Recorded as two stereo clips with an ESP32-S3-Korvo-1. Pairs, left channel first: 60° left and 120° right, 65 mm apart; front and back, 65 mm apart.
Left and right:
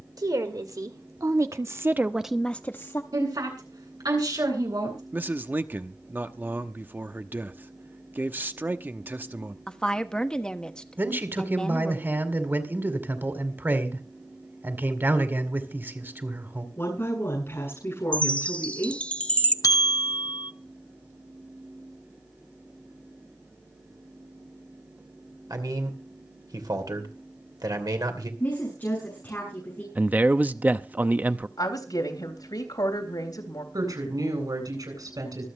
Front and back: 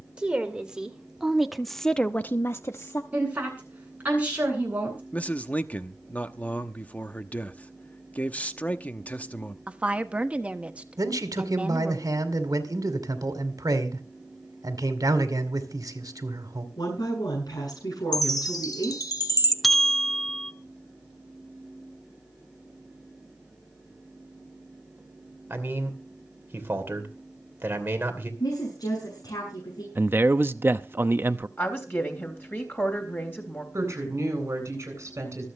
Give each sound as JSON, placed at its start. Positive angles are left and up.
{"t": 0.2, "sound": "a woman speaking", "azimuth_deg": -105, "distance_m": 2.5}
{"t": 3.1, "sound": "a woman speaking", "azimuth_deg": -115, "distance_m": 9.0}
{"t": 5.1, "sound": "a man speaking", "azimuth_deg": -65, "distance_m": 0.9}
{"t": 9.7, "sound": "a woman speaking", "azimuth_deg": 130, "distance_m": 1.1}
{"t": 11.0, "sound": "a man speaking", "azimuth_deg": -175, "distance_m": 2.5}
{"t": 16.8, "sound": "a woman speaking", "azimuth_deg": 5, "distance_m": 7.5}
{"t": 18.1, "sound": "a chime", "azimuth_deg": -10, "distance_m": 1.1}
{"t": 19.6, "sound": "a bell", "azimuth_deg": 90, "distance_m": 0.7}
{"t": 25.5, "sound": "a man speaking", "azimuth_deg": -125, "distance_m": 3.0}
{"t": 28.4, "sound": "a woman speaking", "azimuth_deg": 0, "distance_m": 7.0}
{"t": 29.9, "sound": "a man speaking", "azimuth_deg": -165, "distance_m": 0.8}
{"t": 31.6, "sound": "a woman speaking", "azimuth_deg": 55, "distance_m": 3.0}
{"t": 33.7, "sound": "a woman speaking", "azimuth_deg": -135, "distance_m": 9.0}